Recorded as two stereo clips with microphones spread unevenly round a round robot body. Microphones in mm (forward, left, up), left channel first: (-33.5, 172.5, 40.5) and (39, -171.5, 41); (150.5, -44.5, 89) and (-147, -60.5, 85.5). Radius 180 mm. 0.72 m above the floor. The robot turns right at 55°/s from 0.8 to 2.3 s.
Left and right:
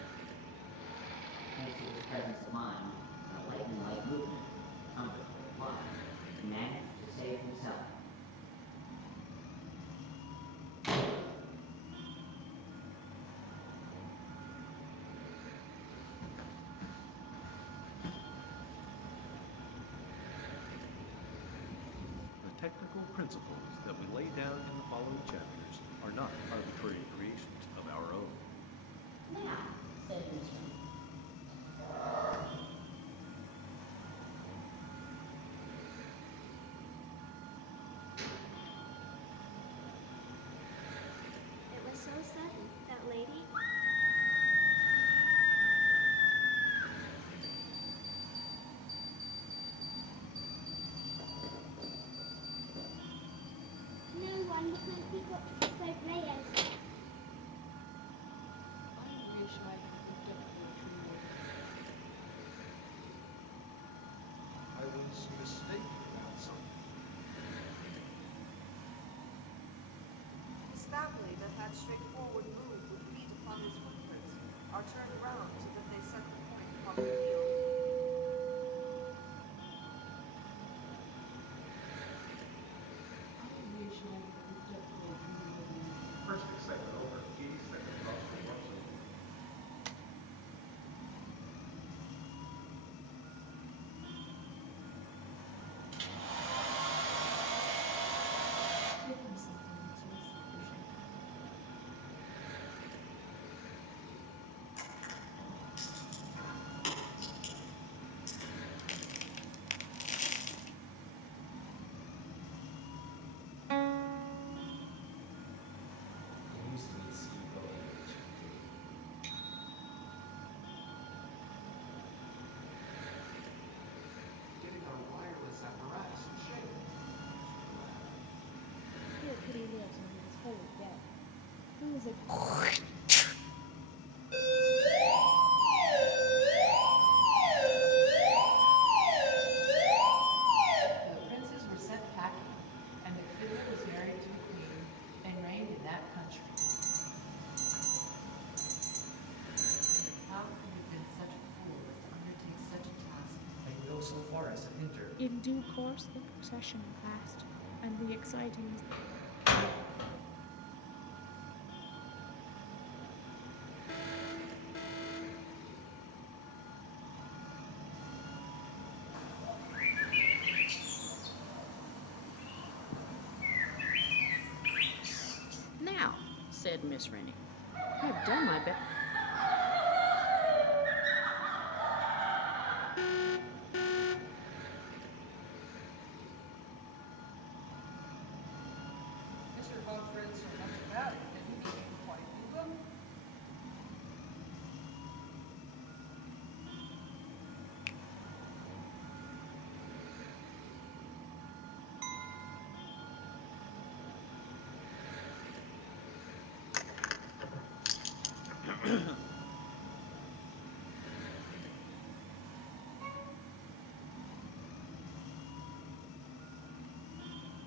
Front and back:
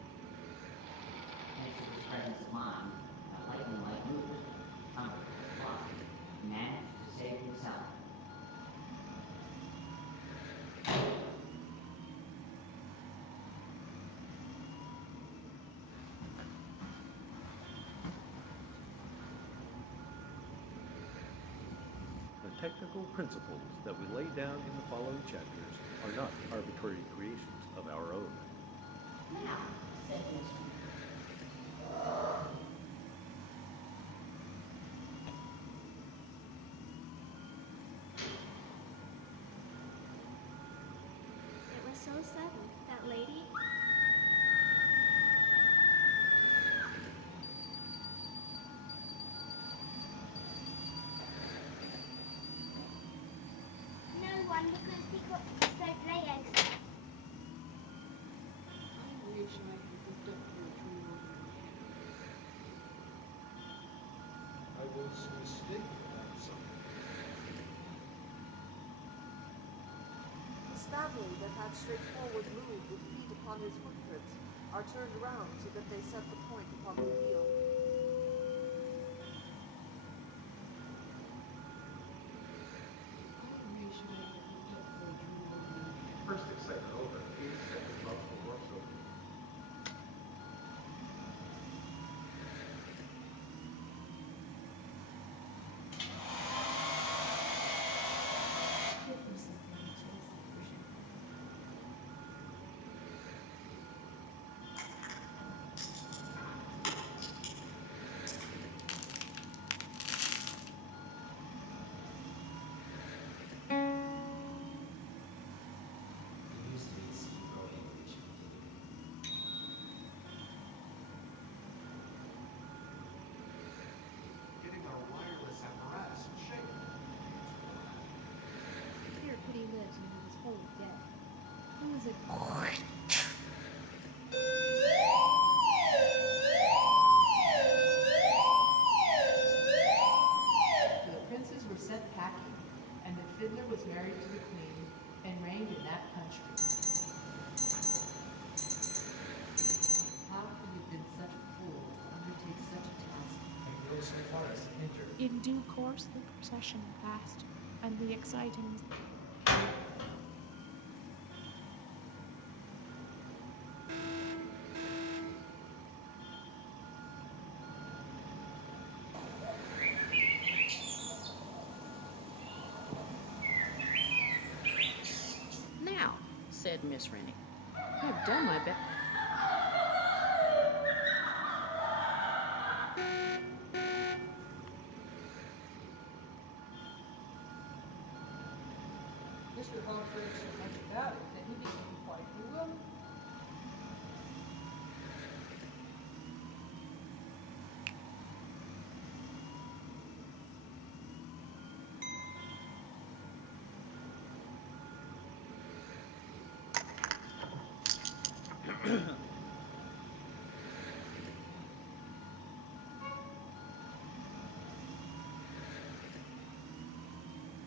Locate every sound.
1.6 s a man speaking: 5° left, 9 m; by 7.8 s 45° left, 9 m
10.8 s a door slam: 10° left, 3.5 m
15.8 s footsteps: 40° left, 9 m; by 22.3 s 10° right, 0.9 m
22.4 s a man speaking: 100° left, 1.3 m
29.3 s a woman speaking: straight ahead, 4.5 m
31.5 s a cat meowing: 55° right, 8 m
38.2 s a gunshot: 15° right, 5.5 m
41.7 s a woman speaking: 135° right, 2 m
43.5 s a scream: 40° left, 3 m
47.4 s an alarm clock: straight ahead, 5.5 m
54.1 s a child speaking: straight ahead, 0.5 m
59.0 s a woman speaking: 130° left, 2.5 m
64.8 s a man speaking: 75° left, 3.5 m
70.7 s a woman speaking: 100° right, 3 m
77.0 s a guitar: 10° left, 3 m
83.4 s a woman speaking: 45° left, 9.5 m
86.3 s a man speaking: 30° right, 9.5 m
89.8 s tapping: 50° right, 1.4 m
95.9 s a hair dryer: 20° right, 4 m
99.0 s a woman speaking: 20° left, 8 m
104.8 s crushing: 30° left, 10 m
108.8 s a crack: 35° left, 1.5 m
113.7 s a guitar: 60° right, 0.9 m
116.5 s a man speaking: 40° left, 5.5 m
119.2 s a bicycle bell: 40° right, 5 m
124.6 s a man speaking: straight ahead, 7.5 m
129.2 s a woman speaking: 170° left, 1.1 m
132.3 s throat clearing: 95° left, 0.8 m
134.3 s a siren: 30° left, 6.5 m; by 140.9 s 65° left, 6 m
141.1 s a woman speaking: 60° right, 7.5 m
146.6 s an alarm: 85° right, 3.5 m
150.3 s a woman speaking: 55° right, 7 m
153.6 s a man speaking: 15° right, 5.5 m
155.2 s a woman speaking: 160° left, 0.9 m
158.9 s a door slam: 50° left, 2.5 m
163.9 s an alarm: 155° left, 4 m
169.1 s a bird: 120° left, 1.3 m
175.8 s a woman speaking: 50° left, 0.7 m
177.7 s laughter: 40° right, 7.5 m
183.0 s an alarm: 55° left, 1.7 m
189.5 s a woman speaking: 70° right, 6 m
191.7 s a snare drum: 50° left, 4.5 m
197.9 s a finger snap: 140° left, 0.6 m
202.0 s a clink: 115° right, 3 m
206.7 s crushing: 160° left, 1.7 m
208.6 s a cough: 50° left, 0.7 m
213.0 s a violin: 40° right, 7 m